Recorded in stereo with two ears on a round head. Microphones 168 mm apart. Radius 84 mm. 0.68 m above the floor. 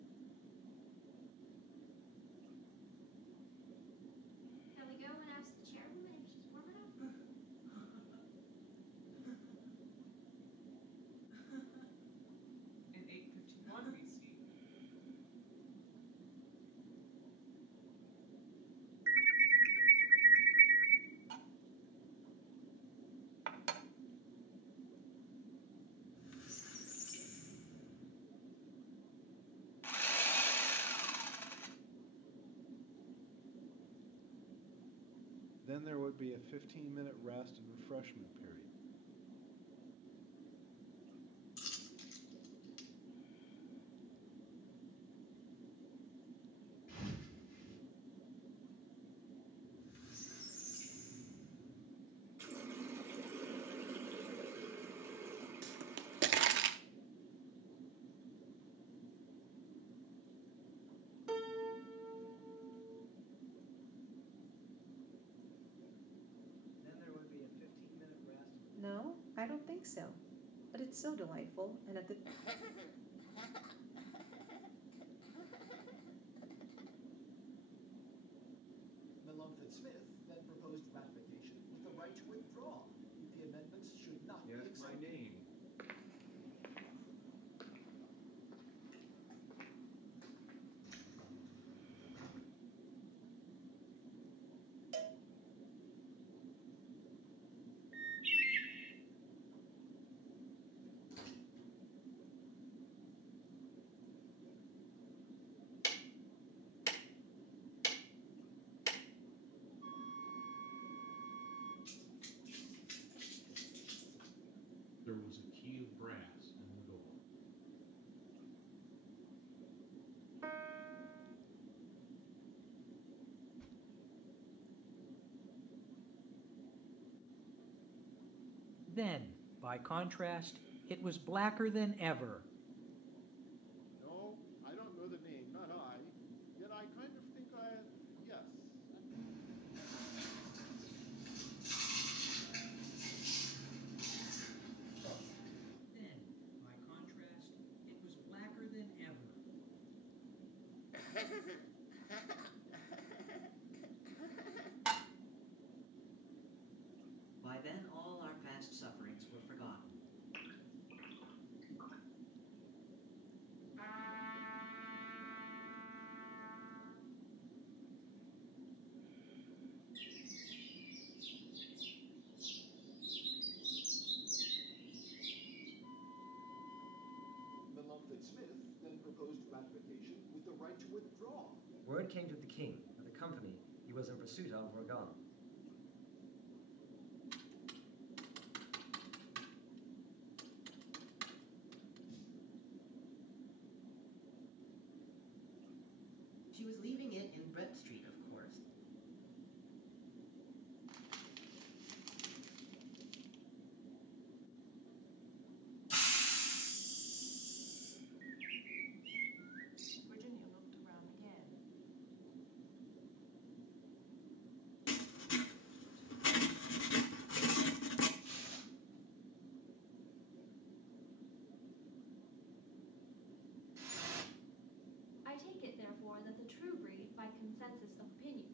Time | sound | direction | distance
4.8 | a woman speaking | 55° left (ahead or behind) | 7 m
7.0 | laughter | 70° left (ahead or behind) | 2.5 m
12.9 | a woman speaking | 35° left (ahead or behind) | 5 m
19.1 | an alarm | 15° right (ahead or behind) | 1.1 m
21.3 | cutlery clinking | 65° right (ahead or behind) | 1.1 m
26.0 | a squeak | 75° left (ahead or behind) | 1.0 m
29.8 | sawing | 10° left (ahead or behind) | 0.6 m
35.6 | a man speaking | 30° right (ahead or behind) | 0.6 m
41.6 | a dropped coin | 85° left | 1.9 m
46.9 | a thud | 50° left (ahead or behind) | 5.5 m
49.6 | a squeak | 70° left (ahead or behind) | 3.5 m
52.4 | a running tap | 15° right (ahead or behind) | 0.8 m
55.6 | a pop | 65° right (ahead or behind) | 0.7 m
61.3 | a piano | 5° right (ahead or behind) | 1.1 m
66.8 | a man speaking | 55° left (ahead or behind) | 3 m
68.8 | a woman speaking | 15° right (ahead or behind) | 1.4 m
72.2 | laughter | 30° left (ahead or behind) | 0.9 m
79.2 | a man speaking | 20° left (ahead or behind) | 3.5 m
84.4 | a man speaking | 45° left (ahead or behind) | 8 m
85.8 | footsteps | 10° right (ahead or behind) | 0.7 m
90.8 | keys jangling | 25° left (ahead or behind) | 5 m
94.9 | a cowbell | 70° right (ahead or behind) | 1.3 m
97.9 | a bird | 5° right (ahead or behind) | 1.0 m
101.1 | tearing paper | 50° left (ahead or behind) | 7 m
105.8 | ticking | 15° left (ahead or behind) | 1.5 m
109.8 | a flute | 45° left (ahead or behind) | 6 m
111.8 | running footsteps | 35° left (ahead or behind) | 5 m
115.0 | a man speaking | 45° left (ahead or behind) | 7 m
120.4 | a piano | 15° right (ahead or behind) | 0.6 m
123.6 | a whoosh | 5° left (ahead or behind) | 0.9 m
128.9 | a man speaking | 10° right (ahead or behind) | 0.5 m
134.0 | a man speaking | 55° left (ahead or behind) | 1.0 m
139.1 | chewing | 60° left (ahead or behind) | 6 m
145.8 | a man speaking | 70° left (ahead or behind) | 4.5 m
150.9 | laughter | 45° left (ahead or behind) | 1.0 m
154.8 | dishes clattering | 5° right (ahead or behind) | 1.1 m
157.4 | a man speaking | 35° left (ahead or behind) | 6.5 m
160.3 | a gasp | 30° left (ahead or behind) | 4.5 m
163.8 | a trumpet | 65° left (ahead or behind) | 5.5 m
169.9 | a bird | 15° left (ahead or behind) | 3 m
175.8 | a flute | 65° left (ahead or behind) | 4 m
177.7 | a man speaking | centre (ahead or behind) | 2 m
181.9 | a man speaking | 75° right (ahead or behind) | 1.9 m
187.3 | typing on a keyboard | 65° right (ahead or behind) | 2 m
192.1 | a snare drum | 65° left (ahead or behind) | 4 m
196.5 | a man speaking | 70° left (ahead or behind) | 3.5 m
200.9 | crumpling | 25° right (ahead or behind) | 0.9 m
205.9 | a hiss | 35° left (ahead or behind) | 4.5 m
208.2 | a bird | 45° right (ahead or behind) | 0.9 m
210.1 | a woman speaking | 60° right (ahead or behind) | 2.5 m
214.9 | writing | 70° left (ahead or behind) | 0.8 m
218.2 | tearing paper | 35° left (ahead or behind) | 5 m
223.8 | dripping | 15° right (ahead or behind) | 1.6 m
225.2 | a woman speaking | 65° left (ahead or behind) | 3.5 m